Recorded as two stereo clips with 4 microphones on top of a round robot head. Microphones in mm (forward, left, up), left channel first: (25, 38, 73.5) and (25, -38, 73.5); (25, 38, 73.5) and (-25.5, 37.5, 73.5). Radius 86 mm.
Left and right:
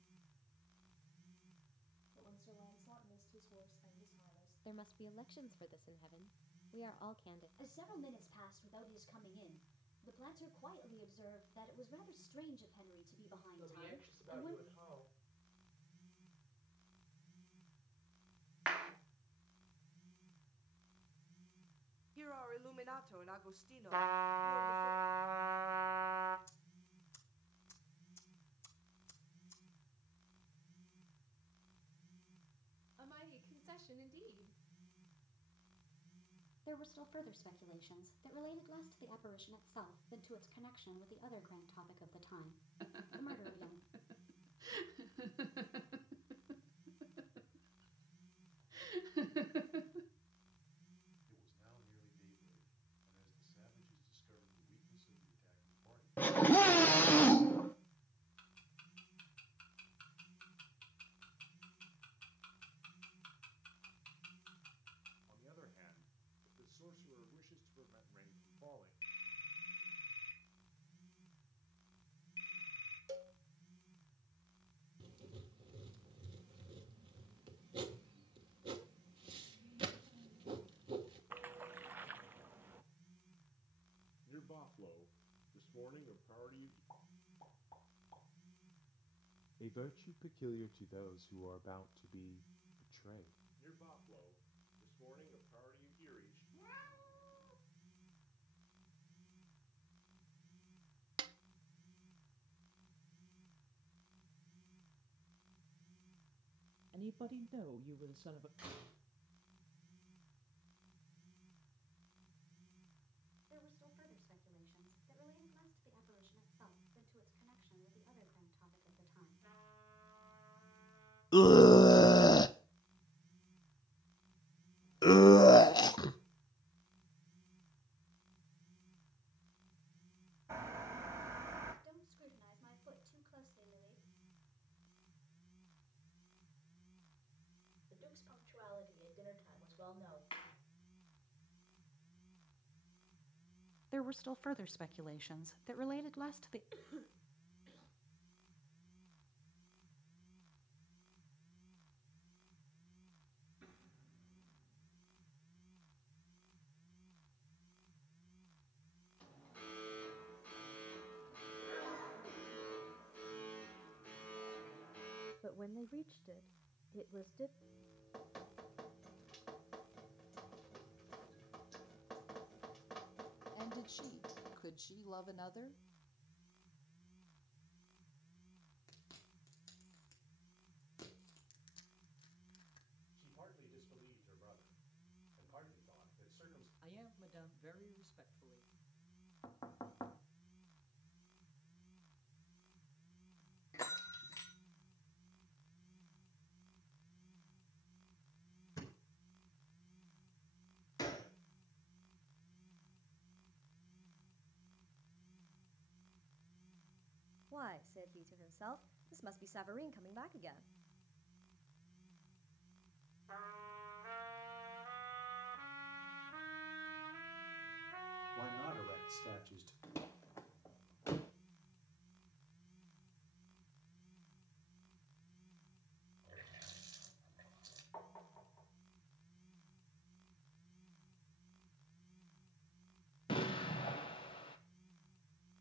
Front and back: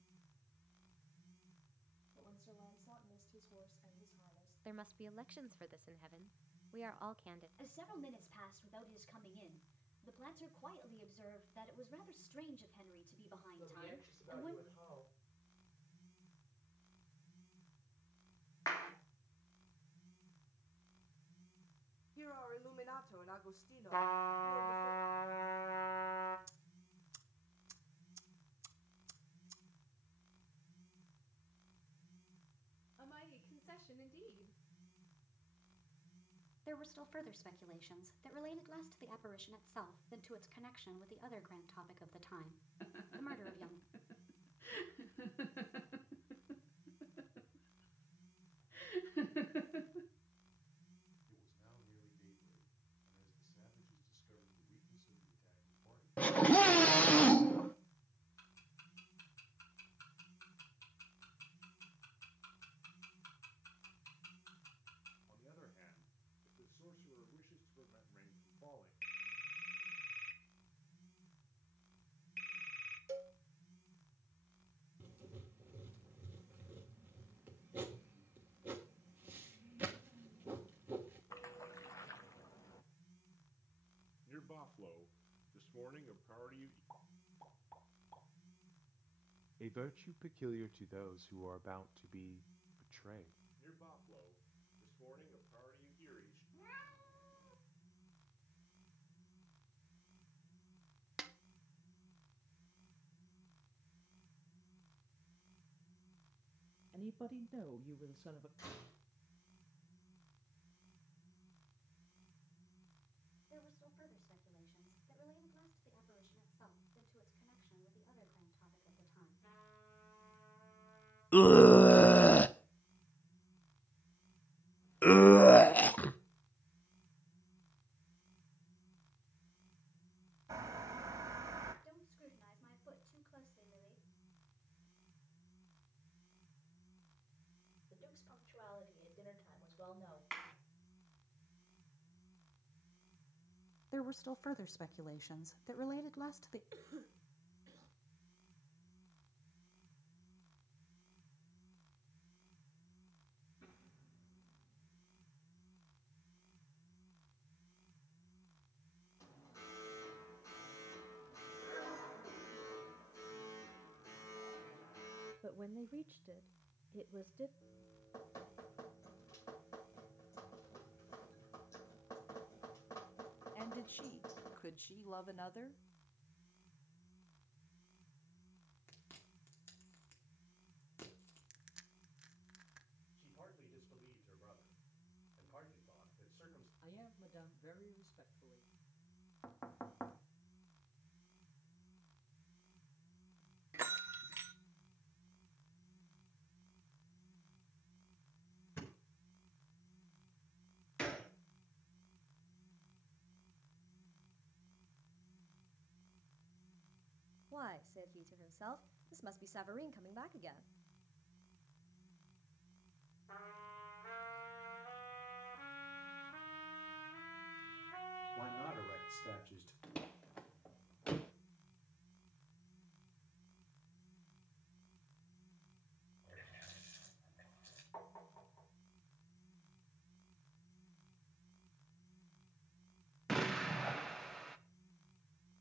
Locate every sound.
2.1 s a woman speaking: 40° left, 4 m
4.7 s a woman speaking: 120° left, 0.6 m
7.6 s a woman speaking: 55° left, 3.5 m
13.6 s a woman speaking: 20° right, 8.5 m
18.7 s a clap: 10° right, 3.5 m
22.2 s a woman speaking: 5° right, 1.9 m
23.9 s a trumpet: 40° right, 1.2 m
26.5 s ticking: 155° left, 1.1 m
33.0 s a woman speaking: 40° right, 3.5 m
36.7 s a woman speaking: 70° left, 2.5 m
42.8 s laughter: 50° right, 2.5 m
51.3 s a man speaking: 10° right, 8.5 m
56.2 s a scream: 40° left, 0.5 m
58.4 s ticking: 15° left, 5 m
65.3 s a man speaking: 50° right, 1.9 m
69.0 s a phone ringing: 75° left, 1.7 m
73.1 s a cowbell: 140° right, 1.3 m
75.0 s writing: 115° right, 1.5 m
81.3 s a splash: 25° right, 0.9 m
84.3 s a man speaking: 70° left, 1.4 m
86.9 s a pop: 55° left, 4.5 m
89.6 s a man speaking: 115° left, 0.6 m
93.6 s a man speaking: 30° left, 5 m
96.5 s a cat meowing: 40° left, 2.5 m
101.2 s a snare drum: 95° right, 0.7 m
106.9 s a woman speaking: 95° right, 0.6 m
108.6 s a door slam: 15° right, 5.5 m
113.5 s a woman speaking: 25° right, 6 m
119.4 s a trumpet: 35° right, 7 m
121.3 s a scream: 60° left, 0.5 m
130.5 s a bird: 155° right, 2 m
131.8 s a woman speaking: 65° right, 4 m
137.9 s a woman speaking: 35° right, 7.5 m
140.3 s a clap: 90° left, 2.5 m
143.9 s a woman speaking: 15° left, 0.9 m
146.7 s a cough: straight behind, 1.8 m
153.6 s an explosion: 15° right, 8.5 m
159.2 s an alarm: 20° left, 3 m
165.4 s a woman speaking: 160° left, 0.5 m
167.6 s dripping: straight ahead, 1.8 m
173.6 s a woman speaking: 55° left, 0.9 m
178.9 s chewing: 45° left, 3 m
181.5 s crushing: 105° left, 1.0 m
183.2 s a man speaking: 55° right, 6.5 m
186.8 s a man speaking: 5° right, 2 m
189.4 s knocking: 50° left, 0.9 m
193.7 s a bell: 150° left, 1.0 m
198.8 s a thud: 45° left, 4 m
201.0 s a gunshot: 70° left, 1.4 m
207.5 s a woman speaking: 150° right, 0.7 m
213.3 s a trumpet: 40° right, 3.5 m
218.3 s a man speaking: 50° right, 4.5 m
219.8 s a door slam: 55° left, 0.6 m
226.2 s a running tap: 55° right, 7.5 m
227.9 s tapping: 30° left, 2.5 m
233.3 s an explosion: 85° left, 1.0 m